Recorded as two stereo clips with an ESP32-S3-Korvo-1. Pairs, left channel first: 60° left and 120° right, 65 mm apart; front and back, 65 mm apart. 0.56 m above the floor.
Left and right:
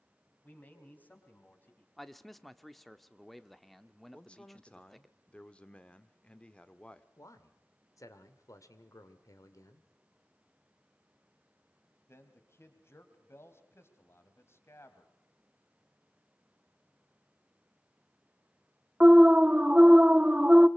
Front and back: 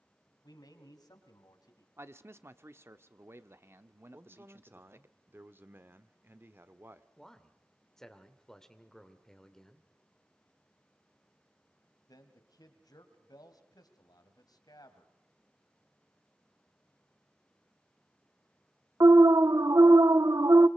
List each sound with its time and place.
0.4 s a man speaking: 5° right, 4 m
2.0 s a man speaking: 145° left, 1.0 m
4.1 s a man speaking: 130° left, 1.2 m
7.2 s a man speaking: 80° left, 2.0 m
12.1 s a man speaking: 10° left, 3 m
19.0 s an alarm: 170° left, 0.5 m